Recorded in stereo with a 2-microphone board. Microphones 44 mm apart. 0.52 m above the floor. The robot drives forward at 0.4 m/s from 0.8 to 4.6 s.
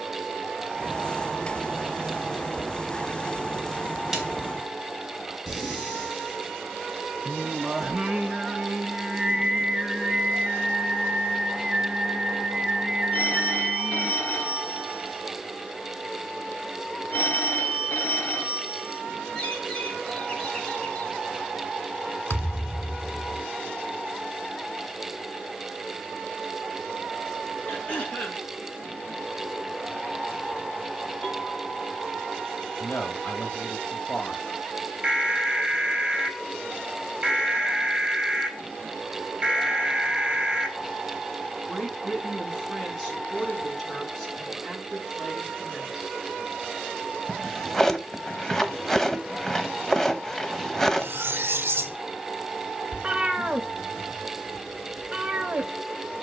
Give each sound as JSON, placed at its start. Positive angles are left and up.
{"t": 4.1, "sound": "a snare drum", "side_deg": -5, "distance_m": 3.5}
{"t": 5.5, "sound": "breathing", "side_deg": 5, "distance_m": 8.0}
{"t": 7.2, "sound": "singing", "side_deg": -10, "distance_m": 1.5}
{"t": 13.1, "sound": "a phone ringing", "side_deg": 75, "distance_m": 2.0}
{"t": 19.4, "sound": "a bird", "side_deg": 25, "distance_m": 2.5}
{"t": 22.3, "sound": "a thud", "side_deg": 85, "distance_m": 2.5}
{"t": 27.7, "sound": "throat clearing", "side_deg": 40, "distance_m": 3.0}
{"t": 31.2, "sound": "a clink", "side_deg": 45, "distance_m": 2.5}
{"t": 32.8, "sound": "a man speaking", "side_deg": 35, "distance_m": 2.5}
{"t": 35.0, "sound": "an alarm", "side_deg": -20, "distance_m": 3.5}
{"t": 41.6, "sound": "a woman speaking", "side_deg": 5, "distance_m": 6.0}
{"t": 47.3, "sound": "a drawer", "side_deg": 10, "distance_m": 0.9}
{"t": 51.0, "sound": "cutlery clinking", "side_deg": -65, "distance_m": 1.1}
{"t": 52.9, "sound": "a cat meowing", "side_deg": -25, "distance_m": 1.0}